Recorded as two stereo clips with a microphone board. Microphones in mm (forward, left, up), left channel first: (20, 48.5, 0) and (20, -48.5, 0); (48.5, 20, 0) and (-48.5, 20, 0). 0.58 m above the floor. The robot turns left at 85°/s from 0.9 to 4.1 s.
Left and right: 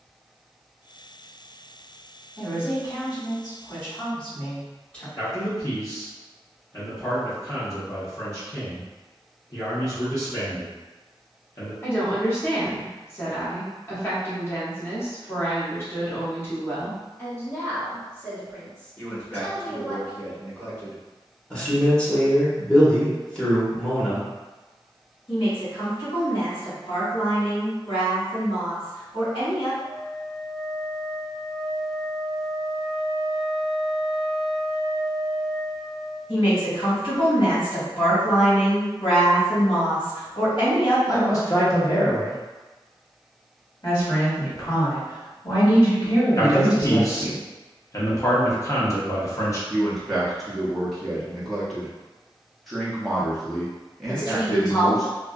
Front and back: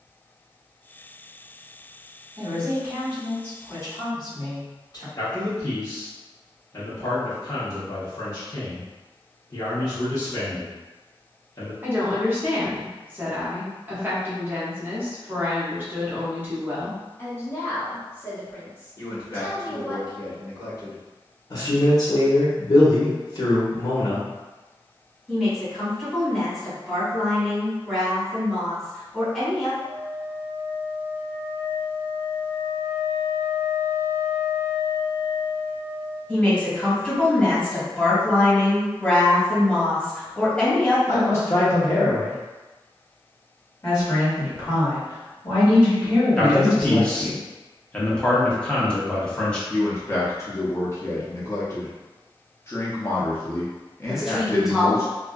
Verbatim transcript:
There is a countenance which haunts me. After the peace and the pardon of Condé by the French king, the armies were disbanded. And the... I don't understand, said I, affecting denseness, for I understood only too well. And now, said the prince, he went back to the what... work he had neglected. A few minutes later, Billy, through Mona, he makes a comfortable nest of bark lining, grass, and moss, or any other... He makes a comfortable nest of bark lining, grass, and moss, or any other... I must drive the bear away. As for Anthony Pye, why need you care if After he has disliked you? And the pardon of Condé by the French... He went back to the work he had neglected, drank moderately, and acted most...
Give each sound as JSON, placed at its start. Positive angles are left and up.
{"t": 2.4, "sound": "a woman speaking", "azimuth_deg": 160, "distance_m": 1.6}
{"t": 5.2, "sound": "a man speaking", "azimuth_deg": 45, "distance_m": 0.9}
{"t": 11.8, "sound": "a woman speaking", "azimuth_deg": 130, "distance_m": 1.0}
{"t": 17.2, "sound": "a woman speaking", "azimuth_deg": 45, "distance_m": 1.3}
{"t": 19.0, "sound": "a man speaking", "azimuth_deg": 25, "distance_m": 1.6}
{"t": 21.5, "sound": "a man speaking", "azimuth_deg": 10, "distance_m": 1.1}
{"t": 25.3, "sound": "a woman speaking", "azimuth_deg": 85, "distance_m": 1.6}
{"t": 29.8, "sound": "a flute", "azimuth_deg": 75, "distance_m": 1.1}
{"t": 36.3, "sound": "a woman speaking", "azimuth_deg": 75, "distance_m": 1.9}
{"t": 41.1, "sound": "a man speaking", "azimuth_deg": 55, "distance_m": 0.9}
{"t": 43.8, "sound": "a woman speaking", "azimuth_deg": 50, "distance_m": 1.6}
{"t": 46.4, "sound": "a man speaking", "azimuth_deg": 70, "distance_m": 0.8}
{"t": 49.7, "sound": "a man speaking", "azimuth_deg": 5, "distance_m": 0.6}
{"t": 54.1, "sound": "a woman speaking", "azimuth_deg": 95, "distance_m": 0.8}